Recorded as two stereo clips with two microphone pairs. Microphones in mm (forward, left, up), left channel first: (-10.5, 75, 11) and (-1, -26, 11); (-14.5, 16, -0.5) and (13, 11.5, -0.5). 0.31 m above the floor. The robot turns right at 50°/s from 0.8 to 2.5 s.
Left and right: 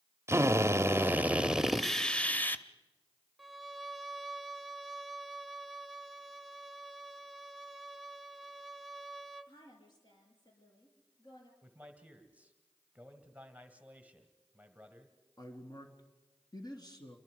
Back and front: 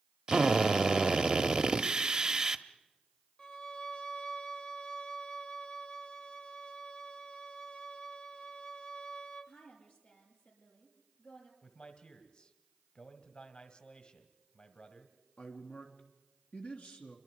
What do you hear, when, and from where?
0.3 s a drill: 40° right, 0.9 m; by 2.6 s 45° left, 0.9 m
3.4 s a violin: 175° right, 0.9 m
9.5 s a woman speaking: 140° left, 8 m
11.6 s a man speaking: 155° right, 1.8 m
15.4 s a man speaking: 145° left, 3.5 m